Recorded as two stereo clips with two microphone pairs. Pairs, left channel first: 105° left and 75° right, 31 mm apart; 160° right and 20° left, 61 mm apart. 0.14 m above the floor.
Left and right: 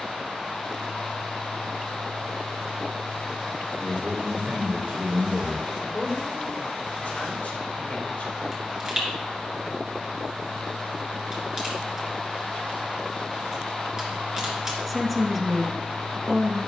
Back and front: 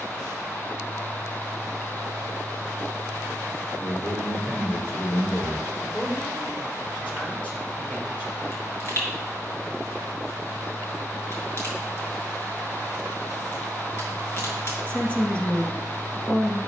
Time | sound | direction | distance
3.8 | a man speaking | 100° right | 4 m
5.8 | a man speaking | 130° left | 2.5 m
8.5 | a pop | 140° right | 2.5 m
14.9 | a woman speaking | 140° right | 1.1 m